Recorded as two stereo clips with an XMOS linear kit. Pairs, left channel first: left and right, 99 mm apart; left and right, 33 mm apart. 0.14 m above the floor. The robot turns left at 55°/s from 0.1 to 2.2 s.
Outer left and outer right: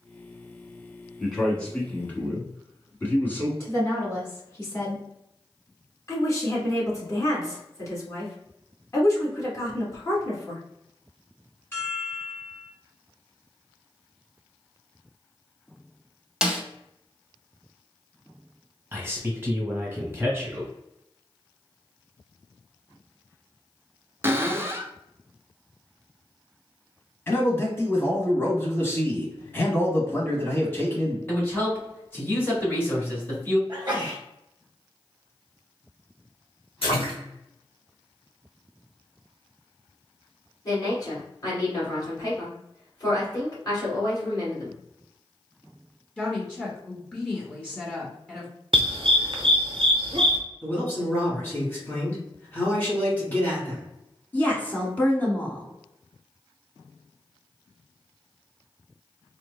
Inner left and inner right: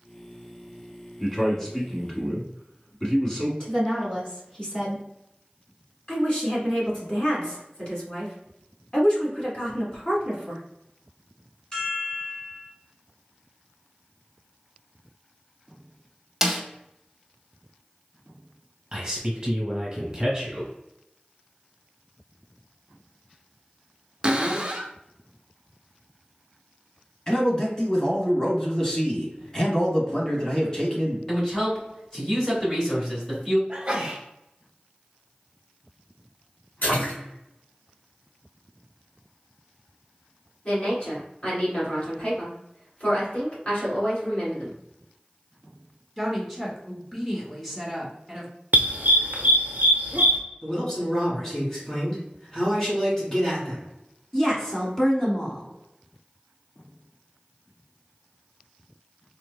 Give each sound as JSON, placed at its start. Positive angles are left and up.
{"t": 1.2, "sound": "a man speaking", "side_deg": 0, "distance_m": 1.2}
{"t": 3.6, "sound": "a woman speaking", "side_deg": 25, "distance_m": 1.7}
{"t": 6.1, "sound": "a woman speaking", "side_deg": 30, "distance_m": 1.6}
{"t": 11.7, "sound": "a chime", "side_deg": 20, "distance_m": 1.6}
{"t": 16.4, "sound": "a snare drum", "side_deg": -10, "distance_m": 0.6}
{"t": 18.9, "sound": "a man speaking", "side_deg": -25, "distance_m": 1.5}
{"t": 24.2, "sound": "a cupboard door", "side_deg": -25, "distance_m": 0.6}
{"t": 27.3, "sound": "a man speaking", "side_deg": 20, "distance_m": 1.5}
{"t": 31.3, "sound": "a man speaking", "side_deg": 20, "distance_m": 1.7}
{"t": 33.7, "sound": "a sneeze", "side_deg": -20, "distance_m": 1.1}
{"t": 36.8, "sound": "a splash", "side_deg": 70, "distance_m": 1.9}
{"t": 40.6, "sound": "a woman speaking", "side_deg": 40, "distance_m": 2.0}
{"t": 46.2, "sound": "a woman speaking", "side_deg": 10, "distance_m": 1.0}
{"t": 48.7, "sound": "a dog barking", "side_deg": -60, "distance_m": 0.6}
{"t": 50.6, "sound": "a man speaking", "side_deg": 20, "distance_m": 1.8}
{"t": 54.3, "sound": "a woman speaking", "side_deg": 15, "distance_m": 1.2}